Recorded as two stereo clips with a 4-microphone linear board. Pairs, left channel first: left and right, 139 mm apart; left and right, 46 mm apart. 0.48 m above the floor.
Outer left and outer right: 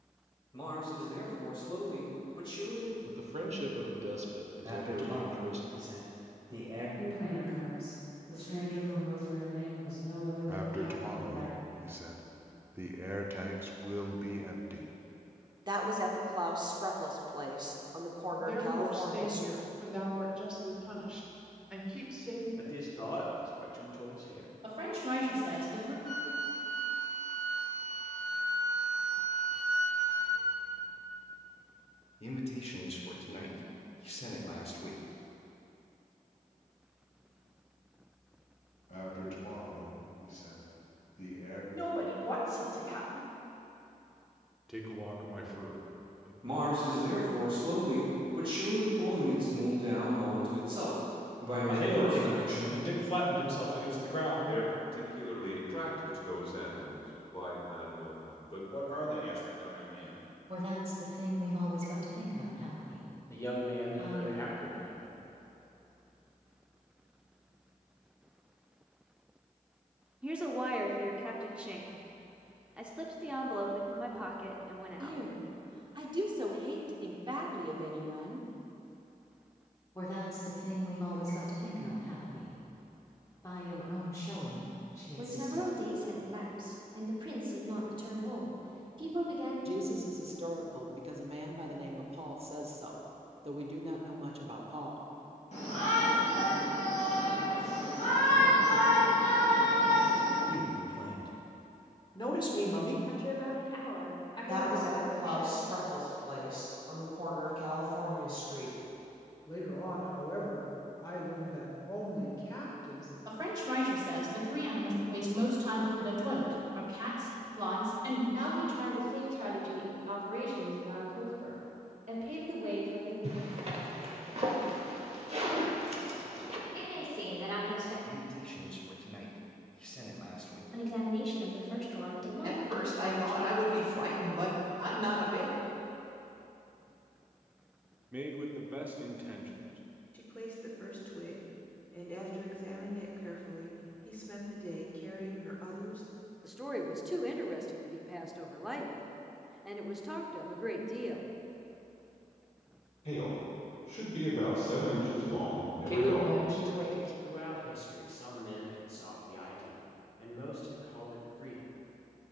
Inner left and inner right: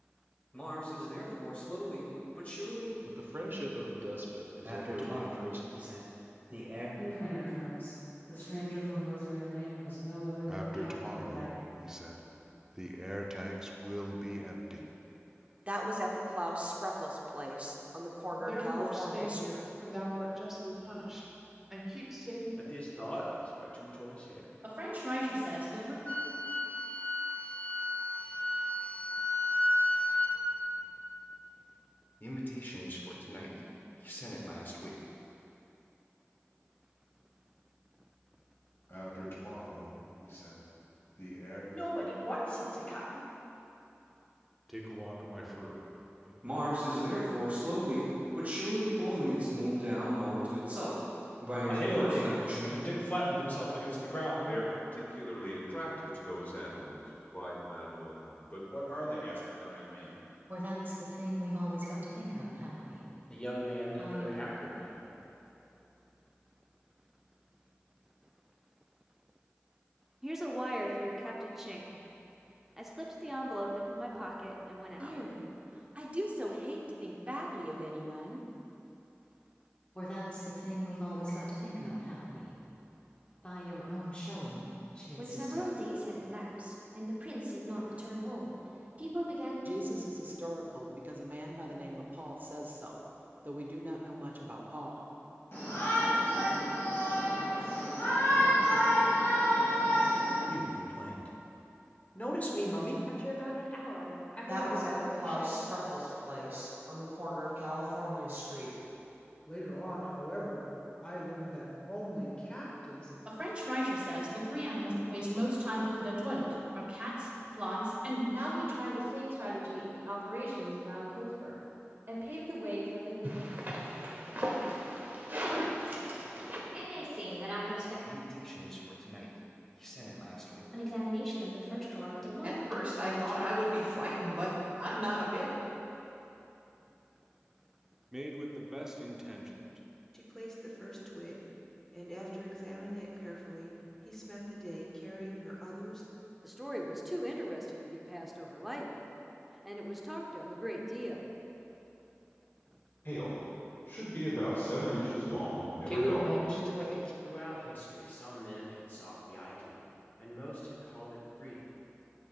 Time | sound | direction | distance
0.5 | a man speaking | 35° left (ahead or behind) | 2 m
3.0 | a man speaking | 50° right (ahead or behind) | 1.0 m
4.6 | a man speaking | 30° right (ahead or behind) | 1.9 m
7.0 | a woman speaking | 45° left (ahead or behind) | 2.5 m
10.5 | a man speaking | 15° right (ahead or behind) | 0.7 m
15.7 | a woman speaking | 30° right (ahead or behind) | 0.8 m
18.4 | a woman speaking | 5° right (ahead or behind) | 1.5 m
22.6 | a man speaking | 25° left (ahead or behind) | 1.1 m
24.6 | a woman speaking | 40° right (ahead or behind) | 2.5 m
26.1 | a flute | 35° left (ahead or behind) | 1.5 m
32.2 | a man speaking | 45° left (ahead or behind) | 1.1 m
38.9 | a man speaking | 60° left (ahead or behind) | 2.5 m
41.7 | a woman speaking | 25° left (ahead or behind) | 2 m
44.7 | a man speaking | centre (ahead or behind) | 1.1 m
46.4 | a man speaking | 35° right (ahead or behind) | 2.5 m
51.7 | a man speaking | 40° left (ahead or behind) | 2.0 m
54.5 | a man speaking | 40° left (ahead or behind) | 1.9 m
58.7 | a man speaking | 50° left (ahead or behind) | 2.5 m
60.5 | a woman speaking | 45° right (ahead or behind) | 1.9 m
63.3 | a man speaking | 20° left (ahead or behind) | 1.2 m
70.2 | a woman speaking | 5° right (ahead or behind) | 0.7 m
75.0 | a woman speaking | 30° right (ahead or behind) | 0.8 m
80.0 | a woman speaking | 25° left (ahead or behind) | 1.0 m
85.2 | a woman speaking | 35° right (ahead or behind) | 1.3 m
89.7 | a woman speaking | 40° right (ahead or behind) | 1.0 m
95.5 | a shout | 55° left (ahead or behind) | 2 m
100.5 | a man speaking | 30° left (ahead or behind) | 1.0 m
103.1 | a woman speaking | 30° left (ahead or behind) | 1.7 m
104.5 | a woman speaking | 40° right (ahead or behind) | 2.5 m
109.5 | a woman speaking | 25° left (ahead or behind) | 1.3 m
113.2 | a woman speaking | 25° right (ahead or behind) | 1.8 m
118.3 | a woman speaking | 55° right (ahead or behind) | 1.7 m
123.2 | a zipper | 45° right (ahead or behind) | 1.0 m
126.7 | a woman speaking | 25° right (ahead or behind) | 1.5 m
128.1 | a man speaking | 5° left (ahead or behind) | 1.7 m
130.7 | a woman speaking | centre (ahead or behind) | 2 m
132.4 | a man speaking | 30° right (ahead or behind) | 1.9 m
138.1 | a man speaking | 10° right (ahead or behind) | 0.7 m
140.1 | a woman speaking | 10° left (ahead or behind) | 1.3 m
146.4 | a woman speaking | centre (ahead or behind) | 0.8 m
153.1 | a man speaking | 50° left (ahead or behind) | 2 m
155.9 | a woman speaking | 20° left (ahead or behind) | 1.4 m
157.2 | a man speaking | 45° left (ahead or behind) | 1.3 m